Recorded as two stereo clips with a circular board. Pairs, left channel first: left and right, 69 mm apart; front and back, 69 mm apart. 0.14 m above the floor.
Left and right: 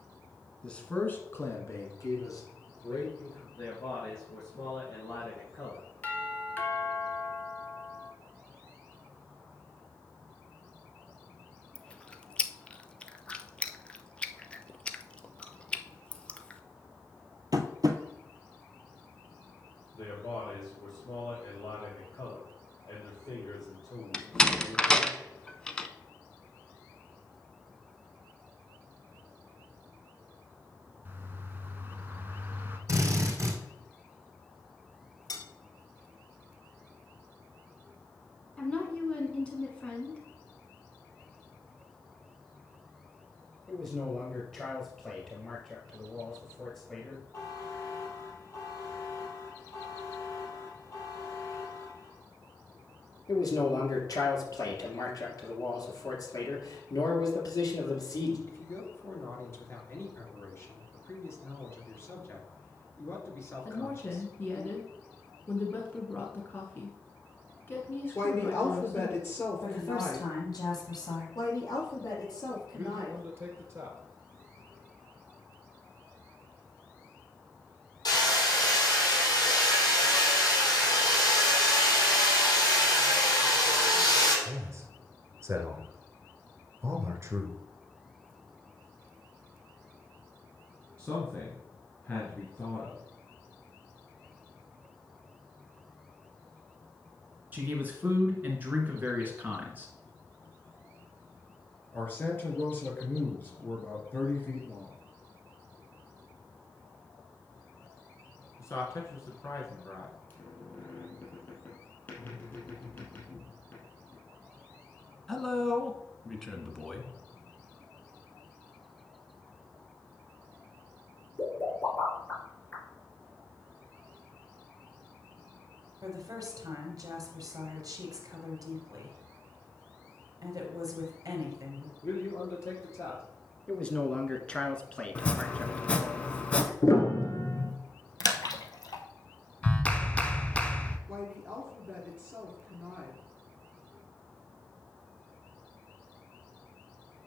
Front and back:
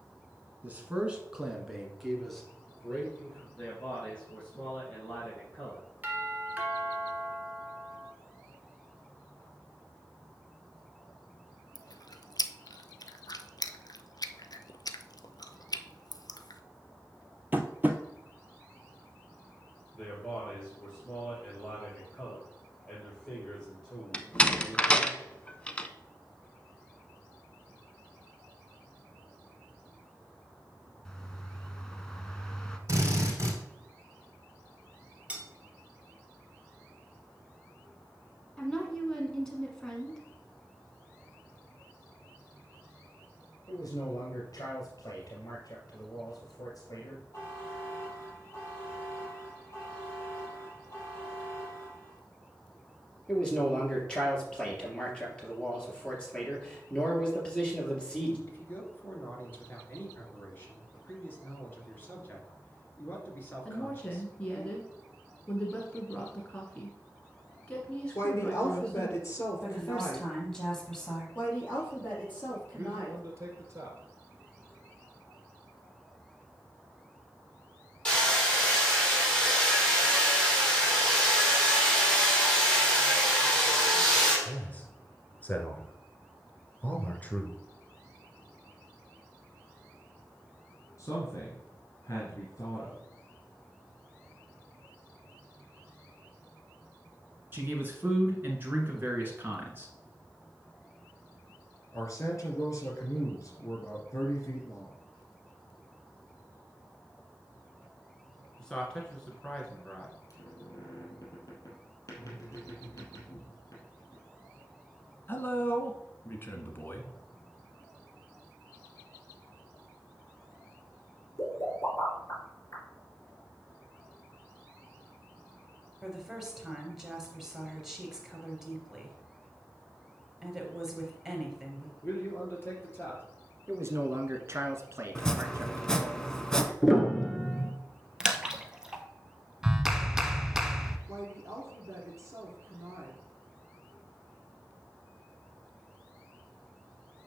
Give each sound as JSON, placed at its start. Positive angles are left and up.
{"t": 0.6, "sound": "a man speaking", "azimuth_deg": 155, "distance_m": 1.6}
{"t": 3.5, "sound": "a man speaking", "azimuth_deg": 75, "distance_m": 5.0}
{"t": 6.0, "sound": "a doorbell", "azimuth_deg": 135, "distance_m": 1.8}
{"t": 11.8, "sound": "chewing", "azimuth_deg": 15, "distance_m": 0.6}
{"t": 17.5, "sound": "tapping", "azimuth_deg": -120, "distance_m": 0.9}
{"t": 19.9, "sound": "a man speaking", "azimuth_deg": 75, "distance_m": 4.0}
{"t": 24.1, "sound": "a door slam", "azimuth_deg": 35, "distance_m": 0.7}
{"t": 31.1, "sound": "a bird", "azimuth_deg": -70, "distance_m": 1.1}
{"t": 32.9, "sound": "a drill", "azimuth_deg": -135, "distance_m": 2.5}
{"t": 35.3, "sound": "cutlery clinking", "azimuth_deg": 110, "distance_m": 1.8}
{"t": 38.6, "sound": "a woman speaking", "azimuth_deg": 60, "distance_m": 1.3}
{"t": 43.7, "sound": "a man speaking", "azimuth_deg": 15, "distance_m": 1.9}
{"t": 47.3, "sound": "a buzzer", "azimuth_deg": 50, "distance_m": 3.5}
{"t": 53.3, "sound": "a man speaking", "azimuth_deg": 75, "distance_m": 3.0}
{"t": 58.5, "sound": "a man speaking", "azimuth_deg": 50, "distance_m": 2.5}
{"t": 63.6, "sound": "a woman speaking", "azimuth_deg": 60, "distance_m": 1.5}
{"t": 68.2, "sound": "a woman speaking", "azimuth_deg": 40, "distance_m": 2.5}
{"t": 69.6, "sound": "a woman speaking", "azimuth_deg": 75, "distance_m": 4.5}
{"t": 71.3, "sound": "a woman speaking", "azimuth_deg": 65, "distance_m": 4.0}
{"t": 72.7, "sound": "a man speaking", "azimuth_deg": -140, "distance_m": 2.5}
{"t": 78.0, "sound": "hammering", "azimuth_deg": 70, "distance_m": 3.5}
{"t": 84.5, "sound": "a man speaking", "azimuth_deg": -60, "distance_m": 1.6}
{"t": 91.0, "sound": "a man speaking", "azimuth_deg": 25, "distance_m": 3.0}
{"t": 97.5, "sound": "a man speaking", "azimuth_deg": -140, "distance_m": 2.0}
{"t": 101.9, "sound": "a man speaking", "azimuth_deg": 35, "distance_m": 3.5}
{"t": 108.6, "sound": "a man speaking", "azimuth_deg": 75, "distance_m": 1.7}
{"t": 110.3, "sound": "a squeak", "azimuth_deg": 30, "distance_m": 3.0}
{"t": 115.3, "sound": "a man speaking", "azimuth_deg": 10, "distance_m": 1.4}
{"t": 121.4, "sound": "a pop", "azimuth_deg": 30, "distance_m": 3.5}
{"t": 126.0, "sound": "a woman speaking", "azimuth_deg": -100, "distance_m": 3.0}
{"t": 132.0, "sound": "a man speaking", "azimuth_deg": 50, "distance_m": 3.0}
{"t": 133.7, "sound": "a man speaking", "azimuth_deg": 155, "distance_m": 1.4}
{"t": 135.2, "sound": "chopping", "azimuth_deg": 60, "distance_m": 0.8}
{"t": 136.8, "sound": "a piano", "azimuth_deg": 95, "distance_m": 1.4}
{"t": 138.2, "sound": "a splash", "azimuth_deg": 100, "distance_m": 1.0}
{"t": 139.6, "sound": "a clap", "azimuth_deg": 110, "distance_m": 0.8}
{"t": 141.1, "sound": "a woman speaking", "azimuth_deg": -160, "distance_m": 2.0}